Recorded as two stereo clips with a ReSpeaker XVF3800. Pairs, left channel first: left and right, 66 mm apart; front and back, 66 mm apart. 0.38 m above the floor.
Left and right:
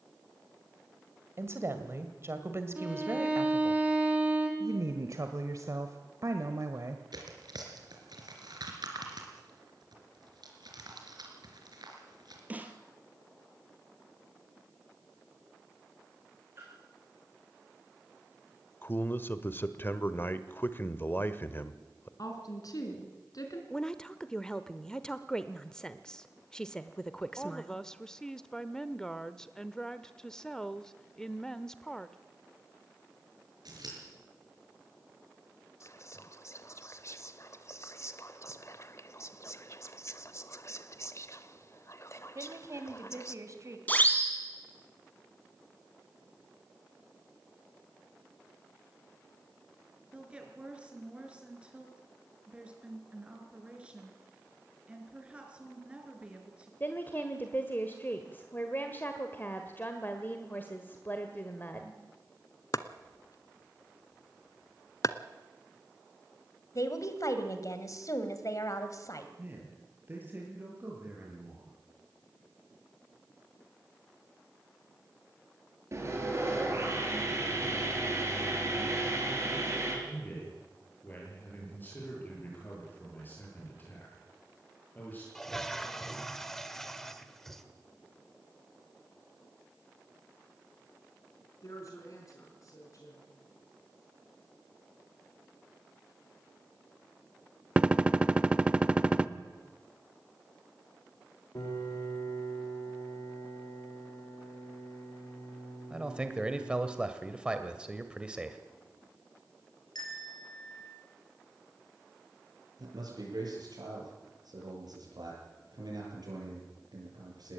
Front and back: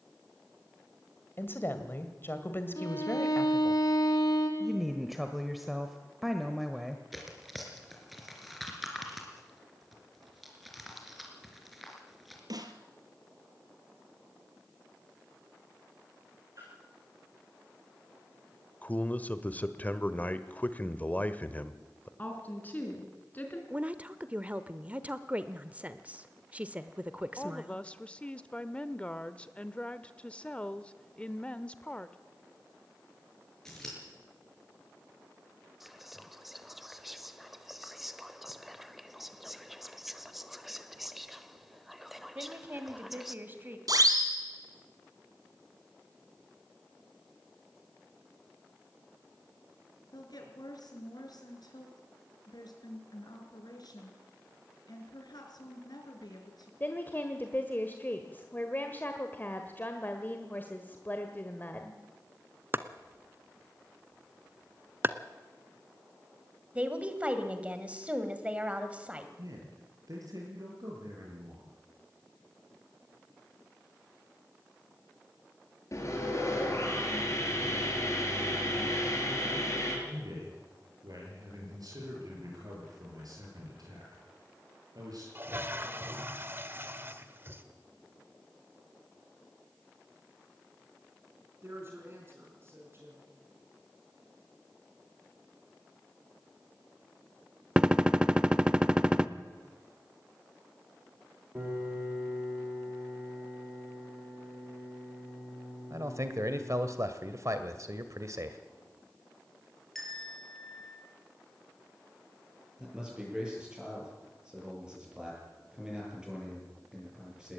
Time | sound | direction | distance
1.4 | a woman speaking | 50° right | 2 m
2.8 | a violin | 20° right | 3.5 m
4.6 | a woman speaking | 95° right | 1.4 m
7.1 | tearing paper | 90° right | 3.5 m
12.5 | a snare drum | 155° right | 1.9 m
16.6 | a splash | 140° right | 9.5 m
18.8 | a man speaking | 50° left | 1.2 m
22.2 | a woman speaking | 65° left | 4 m
23.7 | a woman speaking | 150° left | 0.8 m
27.4 | a woman speaking | 25° left | 0.8 m
33.6 | scissors | 85° right | 6.5 m
35.8 | whispering | 90° left | 1.0 m
42.4 | a woman speaking | 125° right | 2.5 m
43.9 | a siren | 155° left | 3 m
50.1 | a woman speaking | 15° right | 5 m
56.8 | a woman speaking | 45° left | 1.4 m
62.7 | chopping | 120° left | 0.8 m
66.8 | a woman speaking | 110° left | 2.5 m
69.4 | a man speaking | 150° right | 7.5 m
75.9 | sawing | 45° right | 6.5 m
80.0 | a man speaking | 150° left | 9.5 m
85.3 | a toilet flushing | 170° left | 1.4 m
91.6 | a woman speaking | 125° left | 4.5 m
97.8 | a gunshot | 125° right | 0.6 m
101.5 | a piano | 120° left | 7 m
105.9 | a man speaking | 160° right | 1.6 m
110.0 | a bell | 85° left | 6 m
112.8 | a man speaking | 105° right | 8.5 m